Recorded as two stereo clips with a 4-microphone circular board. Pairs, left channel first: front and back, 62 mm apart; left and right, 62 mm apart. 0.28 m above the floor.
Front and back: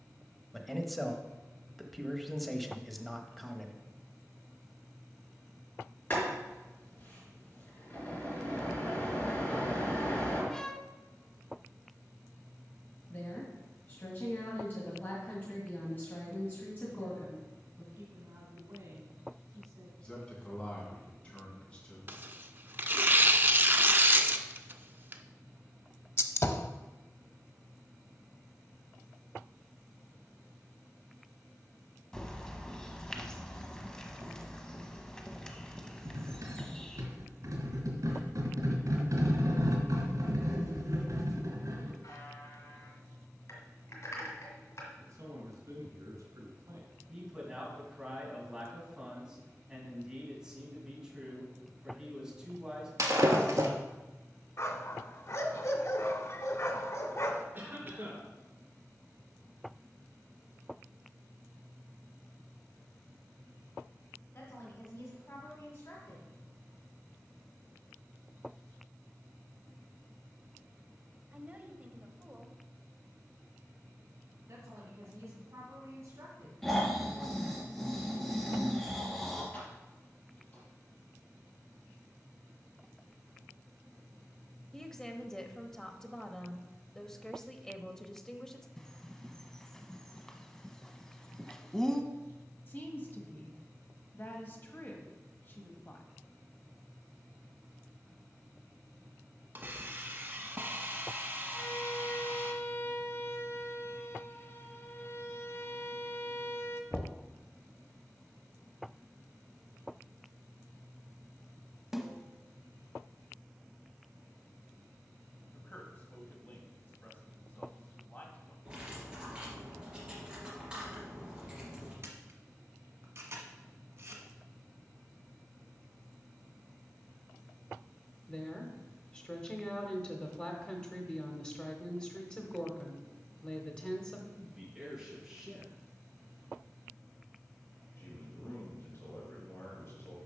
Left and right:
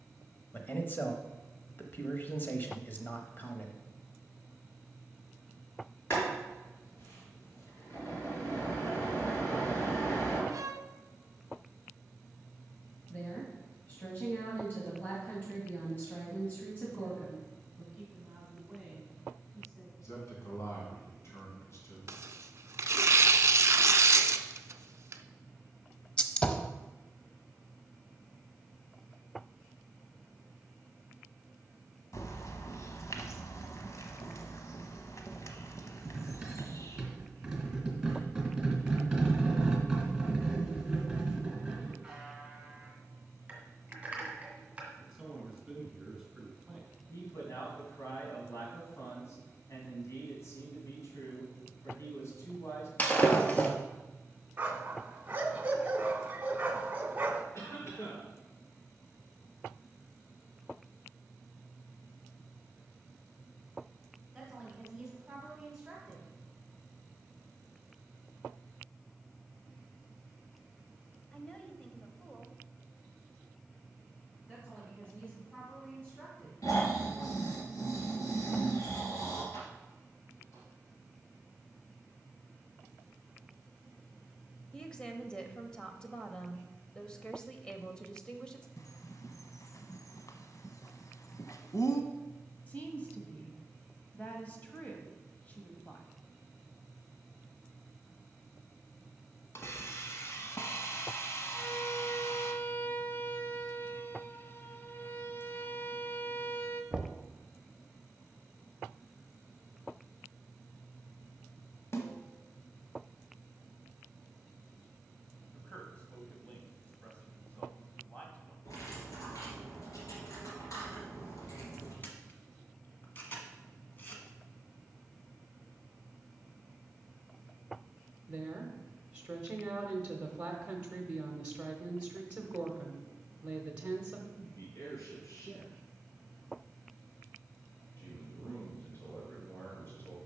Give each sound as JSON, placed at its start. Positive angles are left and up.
{"t": 0.5, "sound": "a man speaking", "azimuth_deg": 85, "distance_m": 1.1}
{"t": 6.1, "sound": "boiling", "azimuth_deg": 50, "distance_m": 4.5}
{"t": 10.5, "sound": "a violin", "azimuth_deg": -80, "distance_m": 0.5}
{"t": 13.1, "sound": "a woman speaking", "azimuth_deg": 45, "distance_m": 2.0}
{"t": 17.9, "sound": "a woman speaking", "azimuth_deg": 170, "distance_m": 2.5}
{"t": 20.0, "sound": "a man speaking", "azimuth_deg": 65, "distance_m": 3.0}
{"t": 22.1, "sound": "tearing paper", "azimuth_deg": -130, "distance_m": 0.5}
{"t": 26.2, "sound": "a gunshot", "azimuth_deg": 25, "distance_m": 0.6}
{"t": 32.1, "sound": "a bird", "azimuth_deg": 75, "distance_m": 0.8}
{"t": 36.0, "sound": "cutlery clinking", "azimuth_deg": -170, "distance_m": 2.0}
{"t": 42.0, "sound": "a buzzer", "azimuth_deg": -5, "distance_m": 2.5}
{"t": 43.5, "sound": "typing on a keyboard", "azimuth_deg": -20, "distance_m": 1.9}
{"t": 45.0, "sound": "a man speaking", "azimuth_deg": 175, "distance_m": 3.0}
{"t": 47.1, "sound": "a man speaking", "azimuth_deg": 105, "distance_m": 2.5}
{"t": 53.0, "sound": "breaking glass", "azimuth_deg": 155, "distance_m": 1.2}
{"t": 54.6, "sound": "a dog barking", "azimuth_deg": -30, "distance_m": 1.0}
{"t": 57.5, "sound": "a cough", "azimuth_deg": 125, "distance_m": 4.5}
{"t": 64.3, "sound": "a woman speaking", "azimuth_deg": -10, "distance_m": 1.4}
{"t": 71.3, "sound": "a woman speaking", "azimuth_deg": 145, "distance_m": 1.1}
{"t": 74.5, "sound": "a woman speaking", "azimuth_deg": 150, "distance_m": 2.5}
{"t": 76.6, "sound": "snoring", "azimuth_deg": 85, "distance_m": 2.5}
{"t": 79.5, "sound": "keys jangling", "azimuth_deg": 60, "distance_m": 4.0}
{"t": 84.7, "sound": "a woman speaking", "azimuth_deg": 60, "distance_m": 0.9}
{"t": 88.8, "sound": "a bird", "azimuth_deg": 80, "distance_m": 0.7}
{"t": 92.7, "sound": "a woman speaking", "azimuth_deg": 40, "distance_m": 1.3}
{"t": 99.5, "sound": "a hiss", "azimuth_deg": 130, "distance_m": 0.9}
{"t": 101.5, "sound": "a violin", "azimuth_deg": 45, "distance_m": 0.7}
{"t": 106.9, "sound": "knocking", "azimuth_deg": -35, "distance_m": 0.6}
{"t": 111.9, "sound": "a snare drum", "azimuth_deg": 100, "distance_m": 1.1}
{"t": 115.5, "sound": "a man speaking", "azimuth_deg": 40, "distance_m": 1.8}
{"t": 118.7, "sound": "cutlery clinking", "azimuth_deg": 105, "distance_m": 3.5}
{"t": 122.0, "sound": "a camera shutter", "azimuth_deg": 145, "distance_m": 1.2}
{"t": 128.3, "sound": "a woman speaking", "azimuth_deg": -45, "distance_m": 1.0}
{"t": 134.4, "sound": "a man speaking", "azimuth_deg": 100, "distance_m": 4.0}
{"t": 138.0, "sound": "a man speaking", "azimuth_deg": 40, "distance_m": 4.0}